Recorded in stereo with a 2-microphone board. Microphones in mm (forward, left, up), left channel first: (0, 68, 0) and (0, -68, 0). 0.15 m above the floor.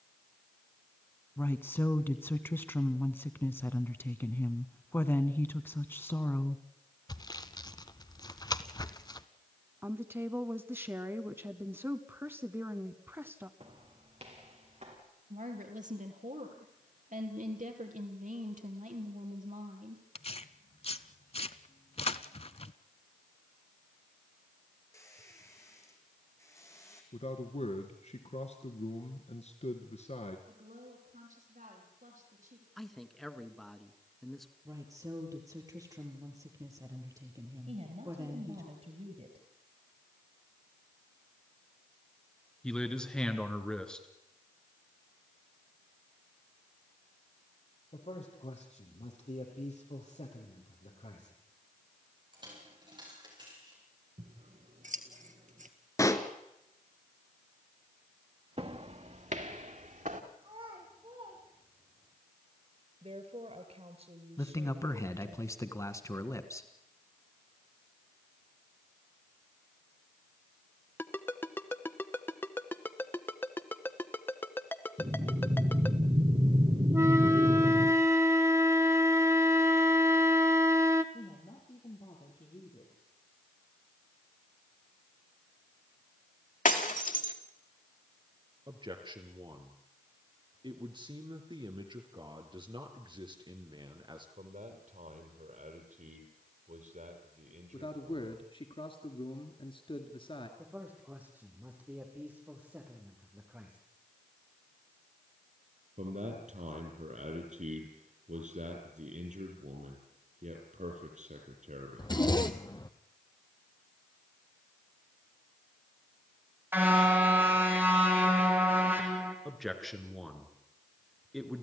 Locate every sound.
1.4 s a woman speaking: 15° left (ahead or behind), 1.1 m
7.1 s sawing: 30° left (ahead or behind), 0.8 m
9.8 s a woman speaking: 15° right (ahead or behind), 1.0 m
13.6 s footsteps: 45° right (ahead or behind), 5 m; by 15.0 s 50° right (ahead or behind), 5.5 m
15.3 s a woman speaking: 65° right (ahead or behind), 3 m
20.1 s tearing paper: 50° left (ahead or behind), 0.6 m
24.9 s a squeak: 20° left (ahead or behind), 3 m
27.1 s a man speaking: 55° left (ahead or behind), 1.8 m
30.5 s a woman speaking: 75° right (ahead or behind), 6 m
32.8 s a man speaking: centre (ahead or behind), 1.3 m
34.6 s a woman speaking: 25° right (ahead or behind), 3.5 m
37.7 s a woman speaking: 55° right (ahead or behind), 3.5 m
42.6 s a man speaking: 5° left (ahead or behind), 2 m
47.9 s a man speaking: 50° left (ahead or behind), 5 m
52.3 s a dropped coin: 35° right (ahead or behind), 9 m
54.2 s scissors: 65° right (ahead or behind), 1.8 m
56.0 s a pop: 25° left (ahead or behind), 1.3 m
58.6 s footsteps: 45° right (ahead or behind), 1.4 m; by 60.2 s 70° right (ahead or behind), 3 m
60.4 s a child speaking: 40° right (ahead or behind), 5.5 m
63.0 s a woman speaking: 50° right (ahead or behind), 2.5 m
64.4 s a man speaking: 20° left (ahead or behind), 1.5 m
71.0 s a ringtone: 15° left (ahead or behind), 0.9 m
75.0 s breathing: 45° right (ahead or behind), 1.5 m
76.9 s a flute: 20° right (ahead or behind), 1.0 m
81.1 s a woman speaking: 35° left (ahead or behind), 4.5 m
86.7 s breaking glass: 70° left (ahead or behind), 2.5 m
88.7 s a man speaking: 35° right (ahead or behind), 2.5 m
94.4 s a man speaking: 70° right (ahead or behind), 4 m
97.7 s a man speaking: 40° left (ahead or behind), 1.8 m
100.6 s a man speaking: 15° right (ahead or behind), 5 m
106.0 s a man speaking: 65° right (ahead or behind), 5 m
112.0 s a zipper: 30° left (ahead or behind), 1.1 m
116.7 s a car horn: 15° right (ahead or behind), 3.5 m
119.5 s a man speaking: centre (ahead or behind), 2.5 m